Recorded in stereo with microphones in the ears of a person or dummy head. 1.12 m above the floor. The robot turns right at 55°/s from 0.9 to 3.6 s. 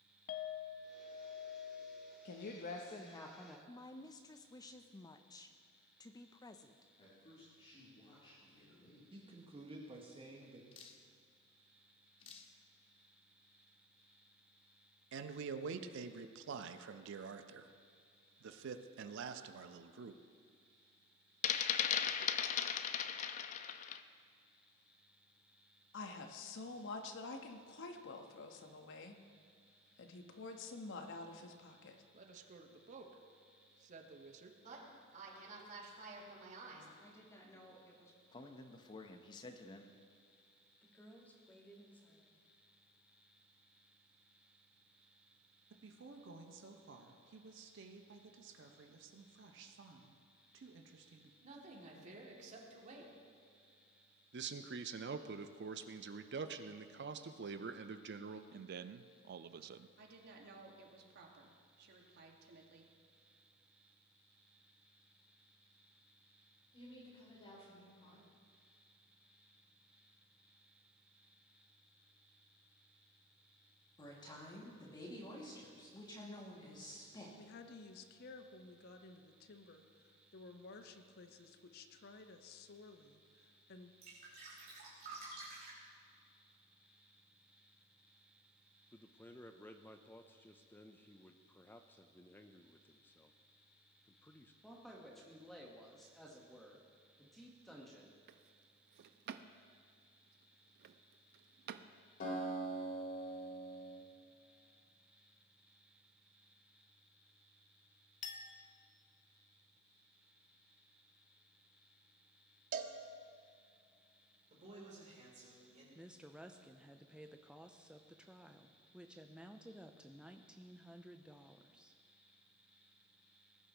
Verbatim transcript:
Can you dress in half an hour? My mistress wishes much to be present. At first she watched me. He concluded by saying that... And we await a reply from dear Arthur, the fifth and last of our little group. I have so much that I can quite well throw some away. And he poured some mud out of his pocket. Let us go to the boat, said the wizard. But I cannot flash fire from my eyes. I did not know it was... Calling them before him, he said to them, the girls waited in silence. But before going so far, he was stayed by the discovery of some fresh sign. Too interesting. Nothing, I fear, except to wait. This increase in output, of course, means a reduction in the cost of labor and of general... And then, all of a sudden... I did not know it was proper, she replied timidly. You mean to come down from your mind? For a time, the baby oysters, which are known as speck. We had to use care when we got into the timber. There were marshy places which tried us sorely. And would the planter have read my thoughts just then, he would perhaps have been angry with himself. The pretty spot by which we lay was, as it were, a deep dungeon. Mister Ruskin had to pay the costs of the trial, which had mounted up to nineteen hundred dollars.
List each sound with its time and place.
0.3 s a clink: 50° left, 0.9 m; by 2.1 s 120° left, 0.9 m
2.2 s a woman speaking: 105° left, 0.8 m; by 3.6 s straight behind, 0.8 m
3.7 s a woman speaking: 20° left (ahead or behind), 0.7 m
7.0 s a man speaking: 35° left (ahead or behind), 3.5 m
9.1 s a man speaking: 25° right (ahead or behind), 1.6 m
10.7 s dripping: 35° left (ahead or behind), 1.1 m
15.1 s a man speaking: 80° right, 0.8 m
21.4 s a rattle: 45° left (ahead or behind), 0.6 m
25.9 s a woman speaking: 75° left (ahead or behind), 1.3 m
32.1 s a woman speaking: 50° right (ahead or behind), 1.2 m
34.6 s a woman speaking: 50° right (ahead or behind), 4.5 m
37.0 s a woman speaking: 15° left (ahead or behind), 2.5 m
38.3 s a man speaking: 25° left (ahead or behind), 1.0 m
40.8 s a woman speaking: 10° left (ahead or behind), 2.0 m
45.7 s a woman speaking: 70° right (ahead or behind), 1.2 m
51.4 s a man speaking: 50° right (ahead or behind), 2.5 m
54.3 s a man speaking: 55° right (ahead or behind), 0.6 m
58.5 s a man speaking: 60° right (ahead or behind), 0.6 m
60.0 s a woman speaking: 65° right (ahead or behind), 2.0 m
66.7 s a woman speaking: 35° left (ahead or behind), 5 m
74.0 s a woman speaking: 25° left (ahead or behind), 2.5 m
77.4 s a woman speaking: 55° left (ahead or behind), 1.0 m
84.0 s dripping: 45° right (ahead or behind), 4.5 m
88.9 s a man speaking: 15° left (ahead or behind), 0.6 m
94.6 s a man speaking: 5° left (ahead or behind), 1.5 m
98.3 s a drawer: 60° right (ahead or behind), 0.5 m
102.2 s a guitar: 50° left (ahead or behind), 3.5 m
108.2 s a clink: 45° left (ahead or behind), 1.1 m
112.7 s a cowbell: 50° right (ahead or behind), 1.1 m
114.5 s a man speaking: 30° right (ahead or behind), 3.5 m
116.0 s a woman speaking: 5° right (ahead or behind), 0.6 m